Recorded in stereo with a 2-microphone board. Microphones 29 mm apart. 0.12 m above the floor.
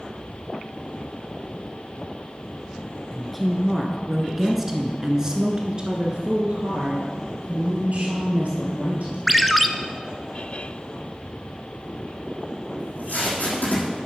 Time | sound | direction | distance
3.1 | a woman speaking | 10° left (ahead or behind) | 1.7 m
9.3 | a ringtone | centre (ahead or behind) | 0.5 m
12.8 | tape being pulled | 70° left (ahead or behind) | 3 m